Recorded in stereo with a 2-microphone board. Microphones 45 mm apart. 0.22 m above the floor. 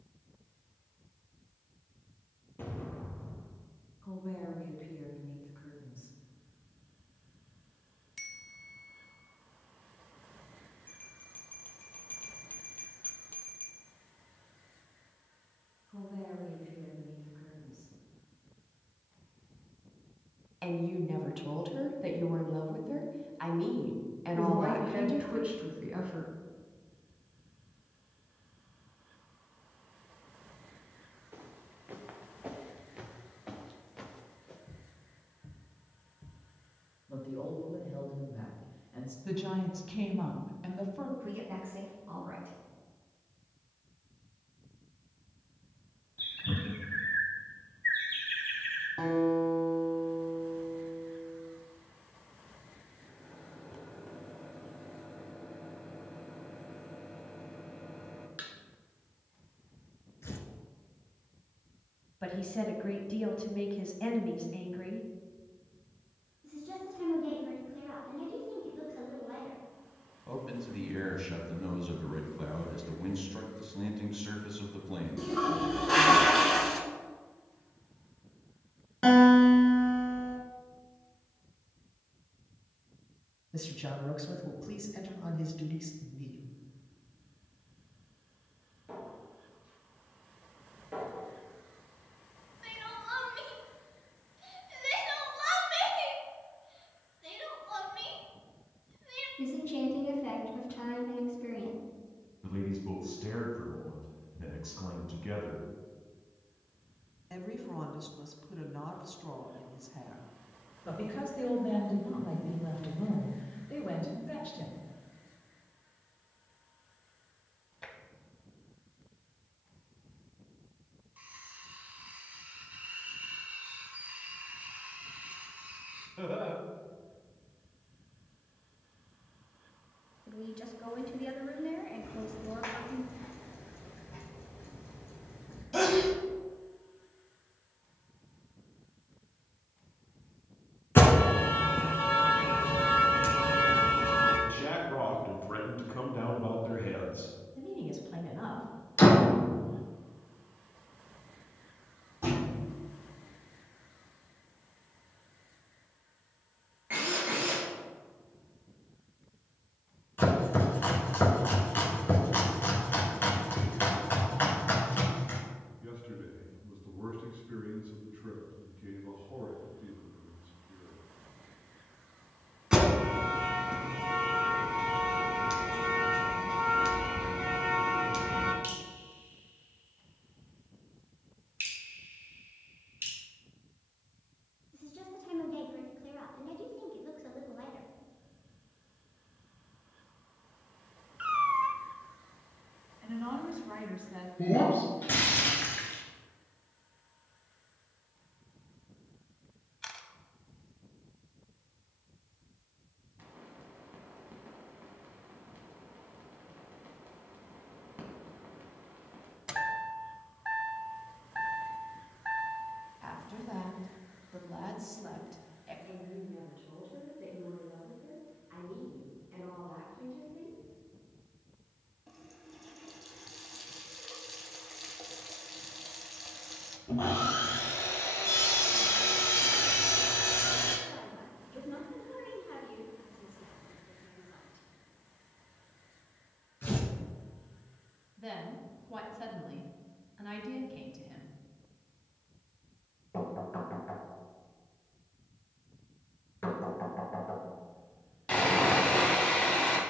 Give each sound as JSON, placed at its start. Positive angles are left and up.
{"t": 2.6, "sound": "an explosion", "side_deg": 50, "distance_m": 1.3}
{"t": 4.0, "sound": "a woman speaking", "side_deg": 55, "distance_m": 2.0}
{"t": 8.2, "sound": "a bell", "side_deg": 0, "distance_m": 0.8}
{"t": 10.9, "sound": "a bell", "side_deg": 40, "distance_m": 0.9}
{"t": 15.9, "sound": "a woman speaking", "side_deg": -5, "distance_m": 2.5}
{"t": 20.6, "sound": "a woman speaking", "side_deg": -5, "distance_m": 1.2}
{"t": 24.4, "sound": "a woman speaking", "side_deg": -30, "distance_m": 1.3}
{"t": 31.3, "sound": "footsteps", "side_deg": -55, "distance_m": 1.5}
{"t": 34.7, "sound": "footsteps", "side_deg": 70, "distance_m": 2.5}
{"t": 37.1, "sound": "a man speaking", "side_deg": 40, "distance_m": 2.5}
{"t": 39.2, "sound": "a woman speaking", "side_deg": 0, "distance_m": 1.3}
{"t": 41.2, "sound": "a woman speaking", "side_deg": -50, "distance_m": 2.0}
{"t": 46.2, "sound": "a bird", "side_deg": 55, "distance_m": 3.0}
{"t": 49.0, "sound": "a guitar", "side_deg": 0, "distance_m": 2.5}
{"t": 53.0, "sound": "a microwave", "side_deg": 15, "distance_m": 1.0}
{"t": 58.4, "sound": "a thud", "side_deg": -40, "distance_m": 1.1}
{"t": 60.2, "sound": "tearing paper", "side_deg": 75, "distance_m": 0.8}
{"t": 62.2, "sound": "a woman speaking", "side_deg": 20, "distance_m": 1.2}
{"t": 66.4, "sound": "a woman speaking", "side_deg": -10, "distance_m": 2.5}
{"t": 70.3, "sound": "a man speaking", "side_deg": -10, "distance_m": 1.2}
{"t": 75.2, "sound": "a toilet flushing", "side_deg": 5, "distance_m": 1.2}
{"t": 79.0, "sound": "a guitar", "side_deg": 20, "distance_m": 1.9}
{"t": 83.5, "sound": "a man speaking", "side_deg": 10, "distance_m": 1.2}
{"t": 88.9, "sound": "a clink", "side_deg": -30, "distance_m": 3.0}
{"t": 92.6, "sound": "crying", "side_deg": -5, "distance_m": 1.7}
{"t": 99.4, "sound": "a woman speaking", "side_deg": 45, "distance_m": 2.5}
{"t": 102.4, "sound": "a man speaking", "side_deg": -5, "distance_m": 1.2}
{"t": 107.3, "sound": "a woman speaking", "side_deg": 0, "distance_m": 1.2}
{"t": 110.8, "sound": "a woman speaking", "side_deg": 35, "distance_m": 3.0}
{"t": 117.8, "sound": "tapping", "side_deg": 20, "distance_m": 0.7}
{"t": 121.2, "sound": "cutlery clinking", "side_deg": -35, "distance_m": 1.0}
{"t": 126.2, "sound": "laughter", "side_deg": -20, "distance_m": 1.4}
{"t": 130.3, "sound": "a woman speaking", "side_deg": 20, "distance_m": 0.9}
{"t": 132.0, "sound": "ticking", "side_deg": 70, "distance_m": 3.0}
{"t": 135.7, "sound": "a sneeze", "side_deg": 0, "distance_m": 1.0}
{"t": 140.9, "sound": "an alarm", "side_deg": 55, "distance_m": 2.5}
{"t": 144.4, "sound": "a man speaking", "side_deg": 45, "distance_m": 1.5}
{"t": 147.6, "sound": "a woman speaking", "side_deg": 0, "distance_m": 2.5}
{"t": 149.0, "sound": "a door slam", "side_deg": 65, "distance_m": 1.7}
{"t": 152.2, "sound": "a thud", "side_deg": -65, "distance_m": 3.0}
{"t": 156.9, "sound": "a drill", "side_deg": -45, "distance_m": 3.0}
{"t": 160.2, "sound": "chopping", "side_deg": 50, "distance_m": 1.5}
{"t": 165.8, "sound": "a man speaking", "side_deg": -25, "distance_m": 1.7}
{"t": 172.7, "sound": "an alarm", "side_deg": -15, "distance_m": 1.5}
{"t": 178.6, "sound": "dripping", "side_deg": -55, "distance_m": 2.0}
{"t": 184.7, "sound": "a woman speaking", "side_deg": 35, "distance_m": 2.5}
{"t": 191.2, "sound": "a cat meowing", "side_deg": -25, "distance_m": 0.7}
{"t": 193.0, "sound": "a woman speaking", "side_deg": -35, "distance_m": 1.3}
{"t": 194.4, "sound": "breaking glass", "side_deg": 50, "distance_m": 1.3}
{"t": 199.8, "sound": "a camera shutter", "side_deg": 10, "distance_m": 0.7}
{"t": 203.2, "sound": "a pop", "side_deg": -45, "distance_m": 1.6}
{"t": 209.5, "sound": "a chime", "side_deg": -20, "distance_m": 0.7}
{"t": 213.0, "sound": "a woman speaking", "side_deg": -5, "distance_m": 1.2}
{"t": 215.8, "sound": "a woman speaking", "side_deg": -40, "distance_m": 3.5}
{"t": 222.1, "sound": "a running tap", "side_deg": 0, "distance_m": 0.9}
{"t": 226.9, "sound": "sawing", "side_deg": 75, "distance_m": 1.2}
{"t": 230.9, "sound": "a woman speaking", "side_deg": 55, "distance_m": 2.5}
{"t": 236.6, "sound": "tearing paper", "side_deg": 55, "distance_m": 1.9}
{"t": 238.2, "sound": "a woman speaking", "side_deg": -5, "distance_m": 1.6}
{"t": 243.1, "sound": "knocking", "side_deg": 55, "distance_m": 2.5}
{"t": 248.3, "sound": "sawing", "side_deg": 25, "distance_m": 1.8}